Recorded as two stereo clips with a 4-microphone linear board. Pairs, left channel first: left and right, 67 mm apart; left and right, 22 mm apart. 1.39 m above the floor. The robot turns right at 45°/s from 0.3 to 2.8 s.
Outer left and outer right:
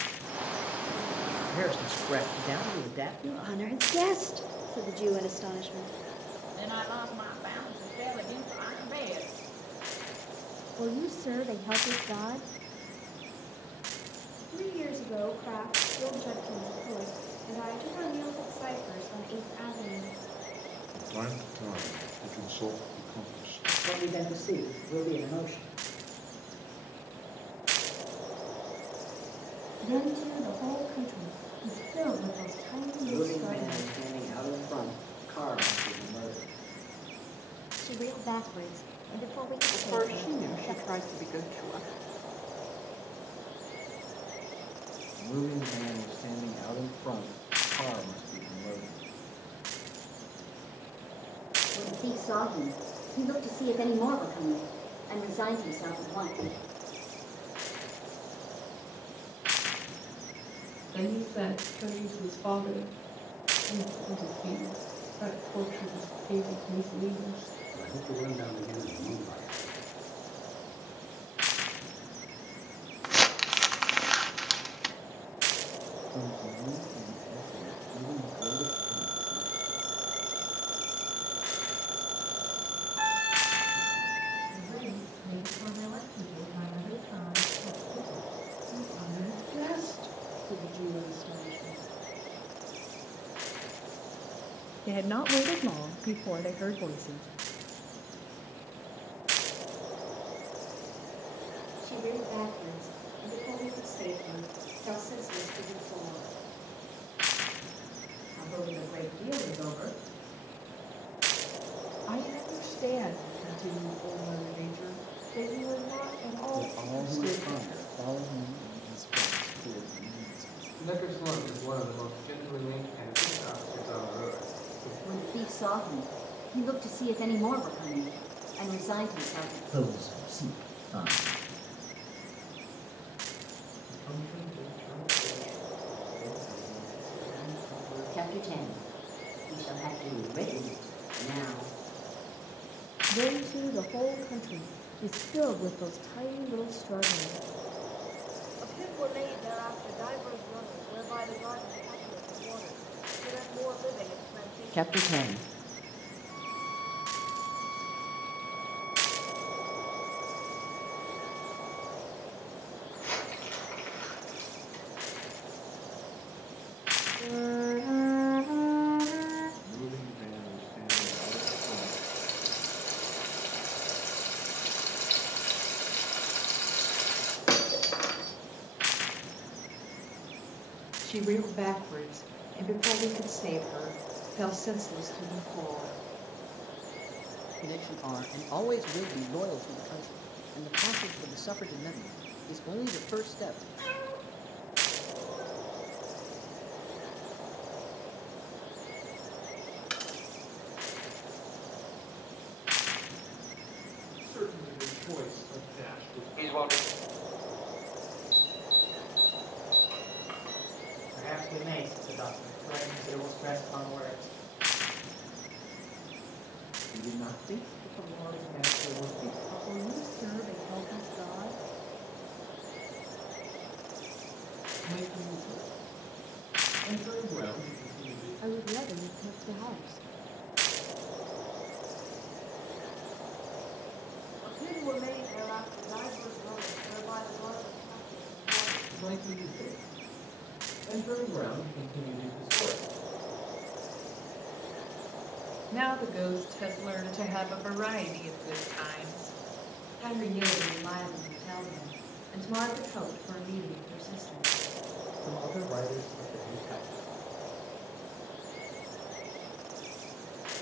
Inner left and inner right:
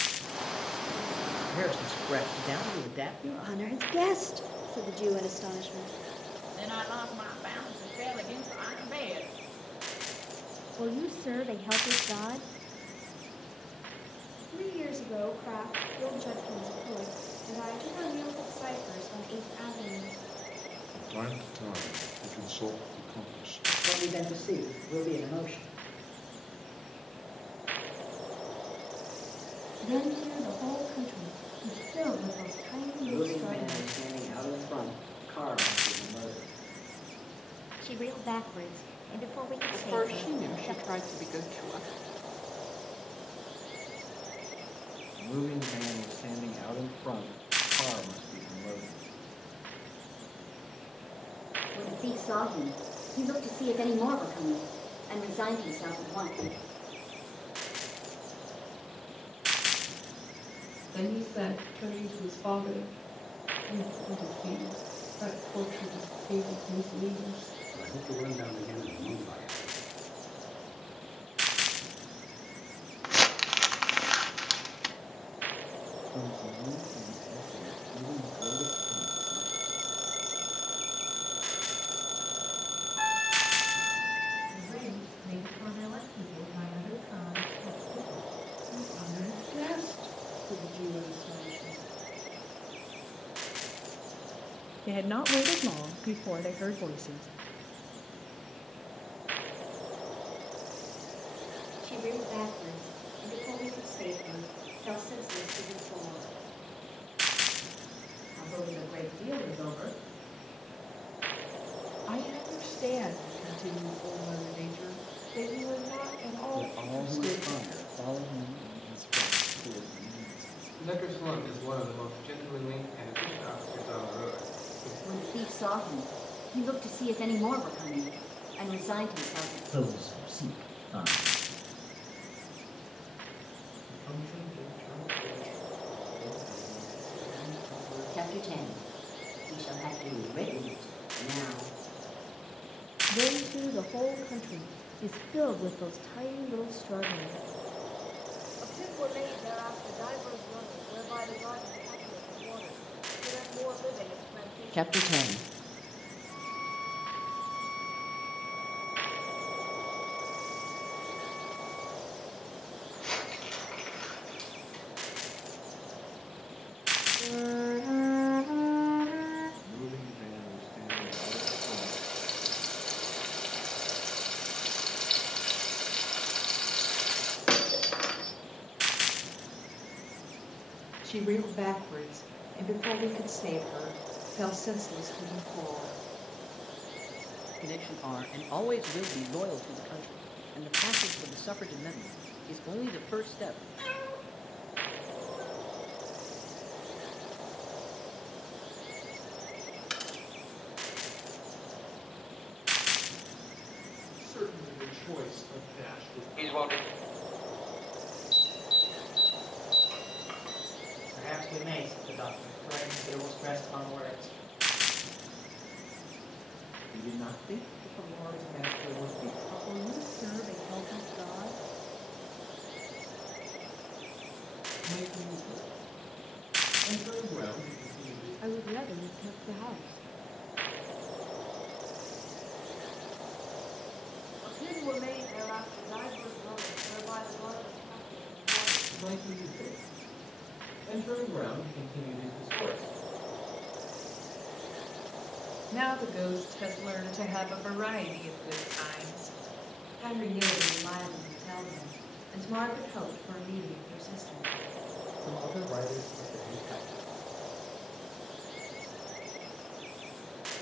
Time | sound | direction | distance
1.3 | a man speaking | 160° left | 0.9 m
3.2 | a woman speaking | 10° right (ahead or behind) | 0.7 m
6.5 | a woman speaking | 70° right (ahead or behind) | 1.9 m
10.8 | a woman speaking | 65° right (ahead or behind) | 0.7 m
14.5 | a woman speaking | 30° left (ahead or behind) | 1.4 m
20.9 | a man speaking | 30° right (ahead or behind) | 1.1 m
23.9 | a man speaking | 85° left | 3.5 m
29.8 | a woman speaking | 65° right (ahead or behind) | 1.7 m
33.0 | a man speaking | 40° left (ahead or behind) | 3 m
37.8 | a woman speaking | 60° left (ahead or behind) | 0.9 m
39.7 | a woman speaking | 40° left (ahead or behind) | 1.0 m
45.2 | a man speaking | 75° left (ahead or behind) | 1.2 m
51.8 | a woman speaking | 85° left | 2 m
56.4 | knocking | 75° right (ahead or behind) | 2.5 m
60.9 | a woman speaking | 20° left (ahead or behind) | 6 m
67.7 | a man speaking | 90° left | 3 m
73.0 | crumpling | centre (ahead or behind) | 0.6 m
76.1 | a man speaking | 75° right (ahead or behind) | 1.0 m
78.4 | a phone ringing | 10° right (ahead or behind) | 0.7 m
83.0 | a trumpet | 35° right (ahead or behind) | 6.5 m
84.5 | a woman speaking | 85° right | 5 m
88.7 | a woman speaking | 75° right (ahead or behind) | 1.4 m
94.9 | a woman speaking | 30° left (ahead or behind) | 0.7 m
101.8 | a woman speaking | 80° right | 3 m
108.4 | a woman speaking | 55° right (ahead or behind) | 2.5 m
112.1 | a woman speaking | 55° left (ahead or behind) | 1.6 m
116.5 | a man speaking | 70° right (ahead or behind) | 0.9 m
120.8 | a man speaking | 80° left | 4 m
125.0 | a woman speaking | 75° left (ahead or behind) | 1.8 m
129.7 | a man speaking | 55° right (ahead or behind) | 1.3 m
133.9 | a man speaking | 35° left (ahead or behind) | 5 m
138.1 | a woman speaking | 40° left (ahead or behind) | 2 m
143.1 | a woman speaking | 55° left (ahead or behind) | 0.8 m
148.6 | a woman speaking | 15° right (ahead or behind) | 0.9 m
154.7 | a woman speaking | 30° left (ahead or behind) | 0.5 m
156.3 | a violin | 50° left (ahead or behind) | 4 m
162.9 | crumpling | 35° left (ahead or behind) | 6 m
167.2 | a flute | 35° right (ahead or behind) | 0.6 m
169.6 | a man speaking | 25° left (ahead or behind) | 1.7 m
171.1 | frying | 40° left (ahead or behind) | 1.5 m
177.5 | breaking glass | 55° left (ahead or behind) | 1.0 m
181.0 | a woman speaking | centre (ahead or behind) | 1.8 m
187.6 | a man speaking | 70° left (ahead or behind) | 0.6 m
193.8 | a cat meowing | 55° left (ahead or behind) | 1.9 m
199.9 | a dropped coin | 20° left (ahead or behind) | 1.6 m
204.2 | a man speaking | 25° right (ahead or behind) | 4.5 m
206.4 | a man speaking | 45° left (ahead or behind) | 1.3 m
208.3 | an alarm | 30° right (ahead or behind) | 3 m
211.2 | a man speaking | 45° left (ahead or behind) | 4.5 m
216.9 | a man speaking | 80° left | 1.4 m
219.7 | a woman speaking | 40° right (ahead or behind) | 1.5 m
224.8 | a man speaking | 10° right (ahead or behind) | 6.5 m
228.4 | a woman speaking | 80° right | 0.7 m
234.4 | a woman speaking | 65° left (ahead or behind) | 2.5 m
238.9 | a man speaking | 70° left (ahead or behind) | 5 m
245.7 | a woman speaking | 10° right (ahead or behind) | 1.9 m
250.0 | a woman speaking | 15° left (ahead or behind) | 6 m
255.2 | a man speaking | 20° left (ahead or behind) | 1.4 m